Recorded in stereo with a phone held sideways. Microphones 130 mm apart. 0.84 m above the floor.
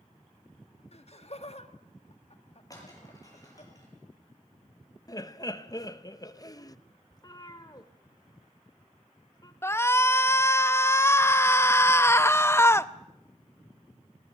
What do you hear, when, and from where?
0.9 s laughter: 55° left (ahead or behind), 1.8 m
2.7 s breaking glass: 25° left (ahead or behind), 8.5 m
5.1 s laughter: 30° left (ahead or behind), 1.0 m
7.1 s a cat meowing: 30° left (ahead or behind), 1.6 m
9.6 s a shout: 20° left (ahead or behind), 0.7 m